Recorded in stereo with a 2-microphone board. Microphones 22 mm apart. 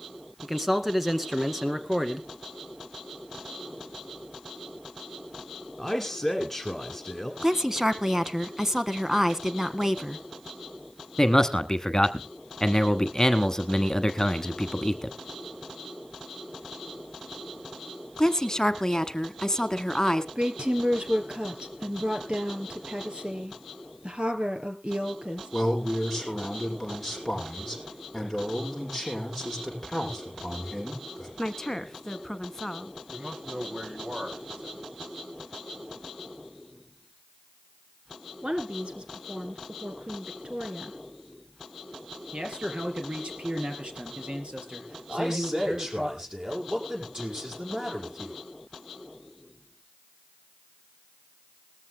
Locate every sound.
0.4 s a man speaking: 5° right (ahead or behind), 1.6 m
5.8 s a man speaking: 5° left (ahead or behind), 1.6 m
7.4 s a woman speaking: 15° right (ahead or behind), 1.0 m
11.2 s a man speaking: 25° left (ahead or behind), 1.1 m
18.2 s a woman speaking: 25° left (ahead or behind), 1.1 m
20.4 s a woman speaking: 45° right (ahead or behind), 2.5 m
25.5 s a man speaking: 5° right (ahead or behind), 6.5 m
31.4 s a woman speaking: 20° left (ahead or behind), 1.2 m
33.1 s a man speaking: 65° right (ahead or behind), 6.5 m
38.4 s a woman speaking: 50° right (ahead or behind), 1.9 m
42.3 s a man speaking: 55° right (ahead or behind), 4 m
45.1 s a man speaking: 35° right (ahead or behind), 6.5 m